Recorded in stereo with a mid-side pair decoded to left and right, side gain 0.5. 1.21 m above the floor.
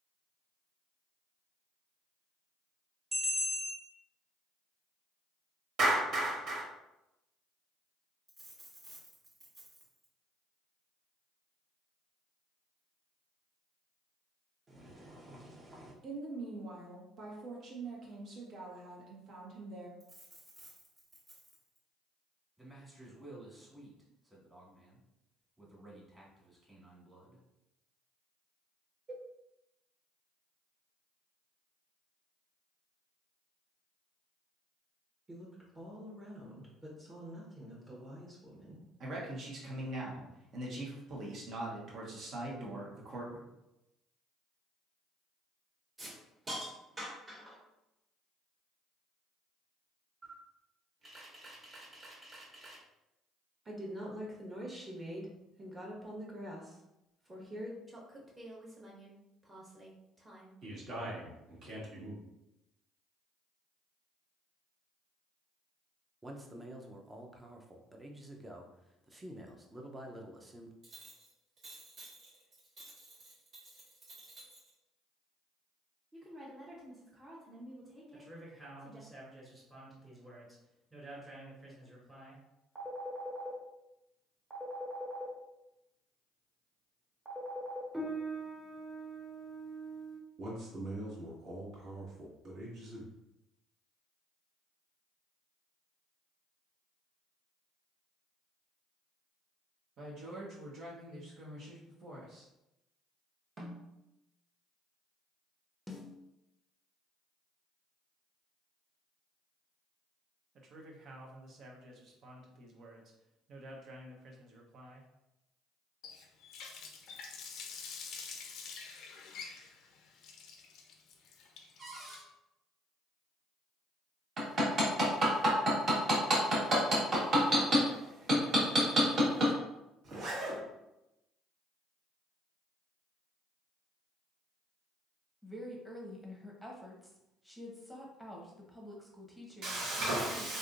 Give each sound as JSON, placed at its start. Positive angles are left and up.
{"t": 3.1, "sound": "a bell", "azimuth_deg": -15, "distance_m": 1.3}
{"t": 5.8, "sound": "a clap", "azimuth_deg": -65, "distance_m": 2.0}
{"t": 8.3, "sound": "a dropped coin", "azimuth_deg": -15, "distance_m": 1.6}
{"t": 14.7, "sound": "boiling", "azimuth_deg": -30, "distance_m": 1.0}
{"t": 16.0, "sound": "a woman speaking", "azimuth_deg": -60, "distance_m": 1.3}
{"t": 20.0, "sound": "a dropped coin", "azimuth_deg": -15, "distance_m": 1.7}
{"t": 22.6, "sound": "a man speaking", "azimuth_deg": -15, "distance_m": 1.6}
{"t": 29.1, "sound": "a cowbell", "azimuth_deg": -40, "distance_m": 0.6}
{"t": 35.3, "sound": "a woman speaking", "azimuth_deg": -20, "distance_m": 1.1}
{"t": 39.0, "sound": "a man speaking", "azimuth_deg": -55, "distance_m": 1.2}
{"t": 46.0, "sound": "a hiss", "azimuth_deg": -30, "distance_m": 1.5}
{"t": 50.2, "sound": "a camera shutter", "azimuth_deg": -30, "distance_m": 1.5}
{"t": 53.6, "sound": "a woman speaking", "azimuth_deg": -25, "distance_m": 1.3}
{"t": 57.9, "sound": "a woman speaking", "azimuth_deg": -25, "distance_m": 1.4}
{"t": 60.6, "sound": "a man speaking", "azimuth_deg": -55, "distance_m": 1.6}
{"t": 66.2, "sound": "a man speaking", "azimuth_deg": -20, "distance_m": 0.7}
{"t": 70.8, "sound": "a clink", "azimuth_deg": -50, "distance_m": 1.6}
{"t": 76.1, "sound": "a woman speaking", "azimuth_deg": -25, "distance_m": 0.9}
{"t": 78.1, "sound": "a man speaking", "azimuth_deg": -15, "distance_m": 1.8}
{"t": 82.8, "sound": "a phone ringing", "azimuth_deg": -15, "distance_m": 1.0}
{"t": 87.9, "sound": "a piano", "azimuth_deg": -15, "distance_m": 0.8}
{"t": 90.4, "sound": "a man speaking", "azimuth_deg": -60, "distance_m": 1.9}
{"t": 100.0, "sound": "a woman speaking", "azimuth_deg": -60, "distance_m": 1.0}
{"t": 103.6, "sound": "a snare drum", "azimuth_deg": -30, "distance_m": 1.2}
{"t": 105.9, "sound": "a snare drum", "azimuth_deg": 5, "distance_m": 0.7}
{"t": 110.5, "sound": "a man speaking", "azimuth_deg": -55, "distance_m": 0.8}
{"t": 116.0, "sound": "a running tap", "azimuth_deg": 70, "distance_m": 0.5}
{"t": 121.8, "sound": "a cupboard door", "azimuth_deg": -45, "distance_m": 1.5}
{"t": 124.4, "sound": "hammering", "azimuth_deg": -45, "distance_m": 1.8}
{"t": 130.0, "sound": "a zipper", "azimuth_deg": -55, "distance_m": 1.3}
{"t": 135.4, "sound": "a woman speaking", "azimuth_deg": 0, "distance_m": 1.0}
{"t": 139.6, "sound": "frying", "azimuth_deg": -60, "distance_m": 1.1}